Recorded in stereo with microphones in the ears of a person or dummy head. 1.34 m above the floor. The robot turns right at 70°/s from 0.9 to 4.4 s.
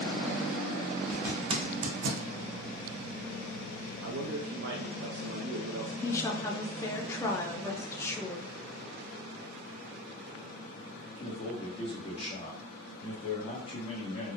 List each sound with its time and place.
1.1 s a zipper: 5° left (ahead or behind), 0.8 m; by 2.3 s 80° right, 0.8 m
4.0 s a man speaking: 75° right (ahead or behind), 0.6 m; by 5.9 s 70° right (ahead or behind), 0.6 m
6.0 s a woman speaking: 15° left (ahead or behind), 0.7 m
11.2 s a man speaking: 30° left (ahead or behind), 1.4 m